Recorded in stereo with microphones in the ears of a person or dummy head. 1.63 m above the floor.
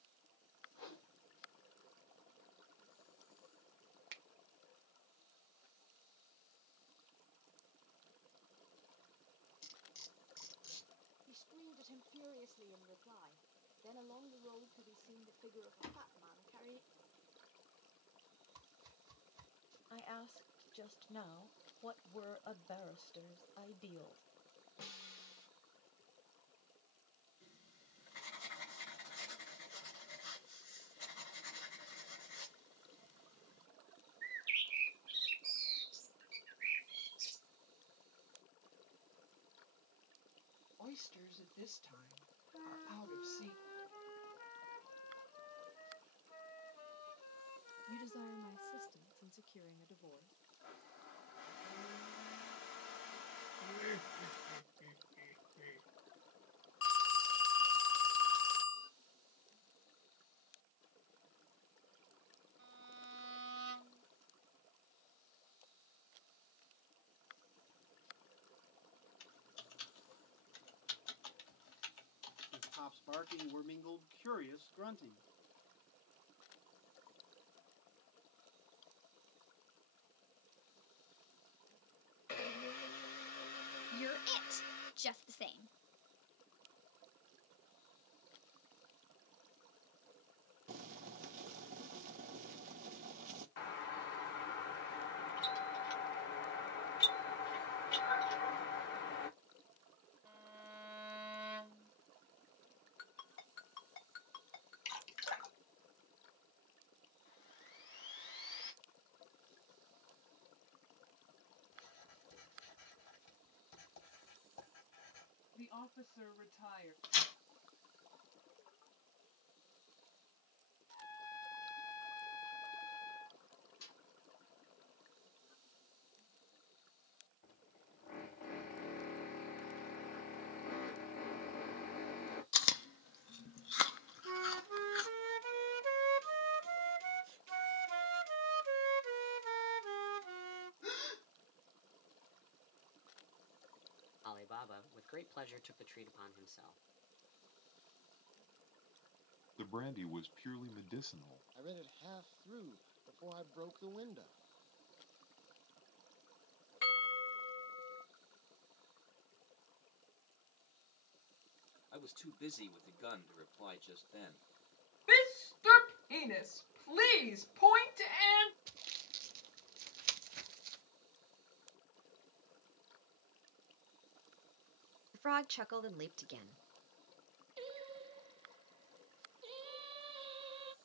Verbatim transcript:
He screamed at him furiously in reply. Then along the road could be seen the figure of a fat man carrying... I asked just now what were a barrister's ideals. Oysters at this time are out of season. You desire my assistance in securing a divorce? With Pop's barking were mingled curious grunting. You're it, just the same. The officer retired. Ali Baba, with great pleasure, took the treat upon himself. The brandy was purely medicinal. I read it half through before I broke the window. I was too busy with the gun to reply just then. Mister Penis, please point and... The frog chuckled and leaped again.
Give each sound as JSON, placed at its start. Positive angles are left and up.
{"t": 0.7, "sound": "a whoosh", "side_deg": 70, "distance_m": 4.0}
{"t": 4.1, "sound": "a finger snap", "side_deg": -60, "distance_m": 0.6}
{"t": 9.6, "sound": "cutlery clinking", "side_deg": 65, "distance_m": 3.5}
{"t": 11.3, "sound": "a woman speaking", "side_deg": -20, "distance_m": 1.5}
{"t": 15.8, "sound": "a door slam", "side_deg": 75, "distance_m": 2.5}
{"t": 18.6, "sound": "a whoosh", "side_deg": -25, "distance_m": 1.7}
{"t": 19.9, "sound": "a woman speaking", "side_deg": 30, "distance_m": 1.0}
{"t": 24.8, "sound": "a snare drum", "side_deg": 65, "distance_m": 3.0}
{"t": 27.4, "sound": "writing", "side_deg": 45, "distance_m": 3.5}
{"t": 34.2, "sound": "a bird", "side_deg": -55, "distance_m": 0.8}
{"t": 40.8, "sound": "a woman speaking", "side_deg": 80, "distance_m": 2.0}
{"t": 42.5, "sound": "a flute", "side_deg": 40, "distance_m": 3.0}
{"t": 47.9, "sound": "a woman speaking", "side_deg": 55, "distance_m": 0.8}
{"t": 50.6, "sound": "a blender", "side_deg": 55, "distance_m": 1.0}
{"t": 53.6, "sound": "laughter", "side_deg": 40, "distance_m": 2.5}
{"t": 56.8, "sound": "a phone ringing", "side_deg": 65, "distance_m": 1.2}
{"t": 62.6, "sound": "a violin", "side_deg": -60, "distance_m": 1.9}
{"t": 69.2, "sound": "typing on a keyboard", "side_deg": 75, "distance_m": 1.7}
{"t": 72.5, "sound": "a man speaking", "side_deg": 70, "distance_m": 1.4}
{"t": 82.3, "sound": "a blender", "side_deg": 45, "distance_m": 1.6}
{"t": 83.9, "sound": "a woman speaking", "side_deg": 55, "distance_m": 0.9}
{"t": 90.7, "sound": "boiling", "side_deg": -45, "distance_m": 1.4}
{"t": 93.6, "sound": "a doorbell", "side_deg": 60, "distance_m": 2.5}
{"t": 100.2, "sound": "a violin", "side_deg": -5, "distance_m": 0.6}
{"t": 103.0, "sound": "a ringtone", "side_deg": 60, "distance_m": 3.0}
{"t": 104.8, "sound": "dripping", "side_deg": 85, "distance_m": 1.9}
{"t": 107.2, "sound": "sawing", "side_deg": 50, "distance_m": 3.0}
{"t": 111.7, "sound": "writing", "side_deg": 55, "distance_m": 4.0}
{"t": 115.5, "sound": "a woman speaking", "side_deg": 45, "distance_m": 2.0}
{"t": 117.0, "sound": "tearing paper", "side_deg": 70, "distance_m": 1.6}
{"t": 120.9, "sound": "a trumpet", "side_deg": 15, "distance_m": 0.9}
{"t": 123.8, "sound": "a snare drum", "side_deg": 50, "distance_m": 2.5}
{"t": 127.4, "sound": "a drill", "side_deg": 45, "distance_m": 4.0}
{"t": 132.5, "sound": "chewing", "side_deg": 65, "distance_m": 0.6}
{"t": 134.2, "sound": "a flute", "side_deg": -65, "distance_m": 0.5}
{"t": 140.8, "sound": "a gasp", "side_deg": 60, "distance_m": 1.5}
{"t": 144.2, "sound": "a man speaking", "side_deg": 50, "distance_m": 1.1}
{"t": 149.6, "sound": "a man speaking", "side_deg": 25, "distance_m": 1.1}
{"t": 151.6, "sound": "a man speaking", "side_deg": -30, "distance_m": 0.5}
{"t": 156.8, "sound": "a bell", "side_deg": 65, "distance_m": 2.5}
{"t": 161.9, "sound": "a man speaking", "side_deg": 60, "distance_m": 3.5}
{"t": 165.1, "sound": "a shout", "side_deg": 50, "distance_m": 1.5}
{"t": 168.7, "sound": "sawing", "side_deg": -45, "distance_m": 0.8}
{"t": 175.1, "sound": "a woman speaking", "side_deg": -60, "distance_m": 0.6}
{"t": 177.6, "sound": "singing", "side_deg": -30, "distance_m": 0.6}